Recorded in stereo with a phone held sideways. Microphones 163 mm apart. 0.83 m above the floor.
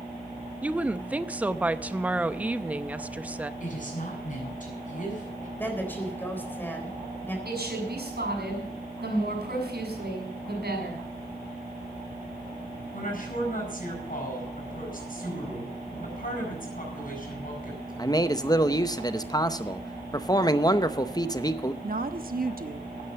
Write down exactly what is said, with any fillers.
You wouldn't think so by tomorrow evening, Esther said. It is not meant to give. Then the chief ghost said, it should be spotted. The more profusely, the better. When a sure Nazir Paul approached Subaru, a part of its population welcomed him. I made as little use of it as possible, performing wonderful feats of equal... Not as you do.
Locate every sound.
0.6 s a woman speaking: 10° right (ahead or behind), 0.6 m
3.6 s a woman speaking: 50° left (ahead or behind), 6.5 m
5.6 s a woman speaking: 10° left (ahead or behind), 3.5 m
7.5 s a woman speaking: 70° right (ahead or behind), 6 m
12.9 s a woman speaking: 50° left (ahead or behind), 8 m
18.0 s a man speaking: 20° left (ahead or behind), 0.7 m
21.8 s a woman speaking: 55° right (ahead or behind), 0.9 m